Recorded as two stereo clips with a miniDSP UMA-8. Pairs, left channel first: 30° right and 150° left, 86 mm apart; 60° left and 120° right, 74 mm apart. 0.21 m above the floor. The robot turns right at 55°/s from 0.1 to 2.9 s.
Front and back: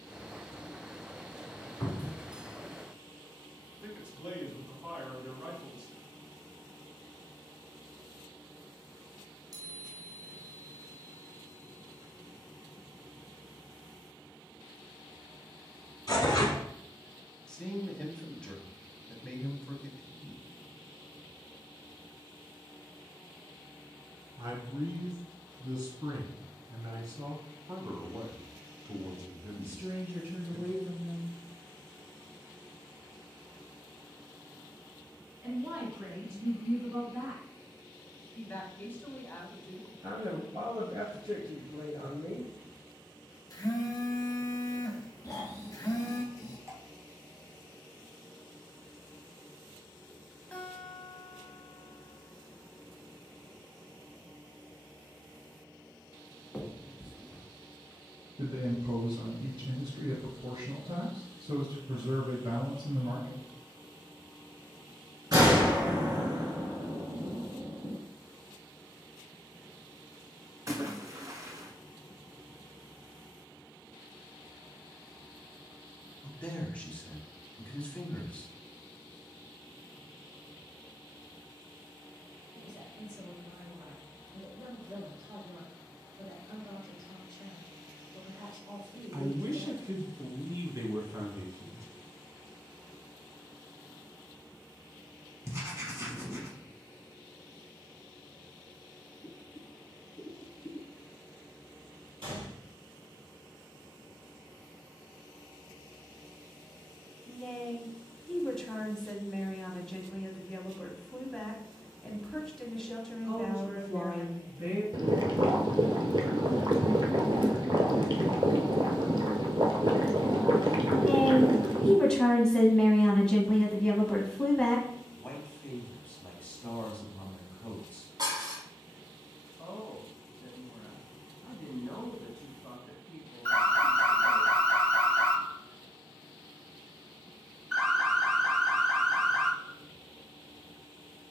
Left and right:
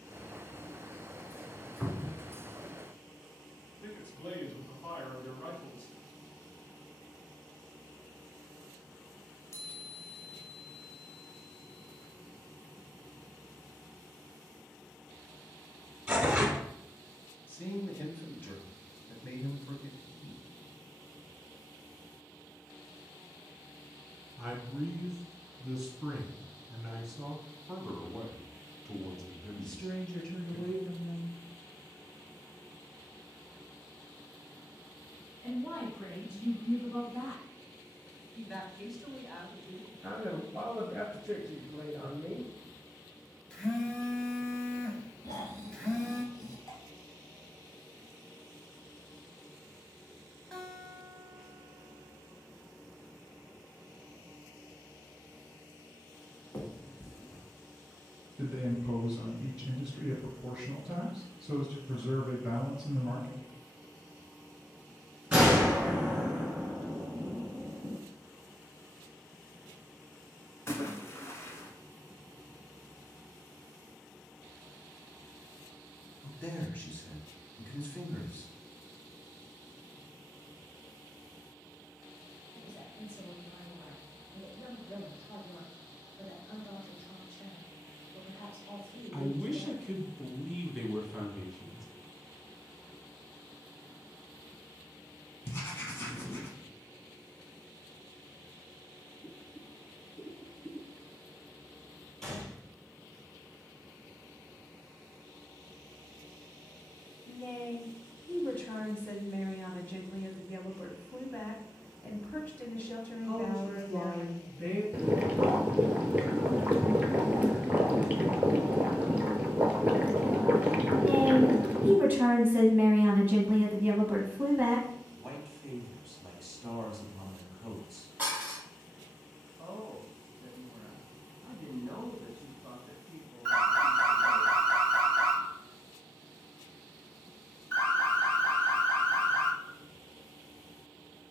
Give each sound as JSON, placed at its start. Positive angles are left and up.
{"t": 1.8, "sound": "a cupboard door", "azimuth_deg": -20, "distance_m": 1.8}
{"t": 3.8, "sound": "a man speaking", "azimuth_deg": 95, "distance_m": 1.7}
{"t": 9.5, "sound": "a chime", "azimuth_deg": 110, "distance_m": 2.0}
{"t": 16.1, "sound": "tearing paper", "azimuth_deg": -55, "distance_m": 1.2}
{"t": 17.5, "sound": "a man speaking", "azimuth_deg": 40, "distance_m": 1.0}
{"t": 24.4, "sound": "a man speaking", "azimuth_deg": 160, "distance_m": 1.9}
{"t": 27.7, "sound": "a man speaking", "azimuth_deg": 145, "distance_m": 1.3}
{"t": 29.6, "sound": "a woman speaking", "azimuth_deg": 130, "distance_m": 1.2}
{"t": 35.4, "sound": "a woman speaking", "azimuth_deg": 105, "distance_m": 2.0}
{"t": 38.4, "sound": "a woman speaking", "azimuth_deg": -30, "distance_m": 1.0}
{"t": 40.0, "sound": "a man speaking", "azimuth_deg": 165, "distance_m": 2.5}
{"t": 43.5, "sound": "a phone buzzing", "azimuth_deg": -15, "distance_m": 1.1}
{"t": 45.2, "sound": "snoring", "azimuth_deg": 20, "distance_m": 1.4}
{"t": 46.7, "sound": "dripping", "azimuth_deg": 100, "distance_m": 1.0}
{"t": 50.5, "sound": "a guitar", "azimuth_deg": -10, "distance_m": 1.0}
{"t": 56.5, "sound": "a finger snap", "azimuth_deg": 75, "distance_m": 1.1}
{"t": 58.4, "sound": "a man speaking", "azimuth_deg": 160, "distance_m": 2.5}
{"t": 65.3, "sound": "a gunshot", "azimuth_deg": 170, "distance_m": 2.0}
{"t": 70.7, "sound": "a splash", "azimuth_deg": 105, "distance_m": 0.8}
{"t": 76.2, "sound": "a man speaking", "azimuth_deg": 25, "distance_m": 1.2}
{"t": 82.5, "sound": "a woman speaking", "azimuth_deg": 125, "distance_m": 2.5}
{"t": 89.1, "sound": "a man speaking", "azimuth_deg": 155, "distance_m": 1.5}
{"t": 95.5, "sound": "writing", "azimuth_deg": 105, "distance_m": 1.3}
{"t": 99.2, "sound": "boiling", "azimuth_deg": 165, "distance_m": 1.8}
{"t": 102.2, "sound": "a gunshot", "azimuth_deg": 145, "distance_m": 1.9}
{"t": 107.3, "sound": "a woman speaking", "azimuth_deg": 45, "distance_m": 1.0}
{"t": 113.2, "sound": "a woman speaking", "azimuth_deg": 145, "distance_m": 1.8}
{"t": 114.9, "sound": "boiling", "azimuth_deg": 170, "distance_m": 0.8}
{"t": 120.9, "sound": "a woman speaking", "azimuth_deg": -100, "distance_m": 1.0}
{"t": 125.2, "sound": "a man speaking", "azimuth_deg": -35, "distance_m": 1.4}
{"t": 128.2, "sound": "dishes clattering", "azimuth_deg": 170, "distance_m": 1.6}
{"t": 129.6, "sound": "a woman speaking", "azimuth_deg": -90, "distance_m": 1.2}
{"t": 133.4, "sound": "an alarm", "azimuth_deg": -30, "distance_m": 1.4}
{"t": 137.7, "sound": "an alarm", "azimuth_deg": 70, "distance_m": 0.8}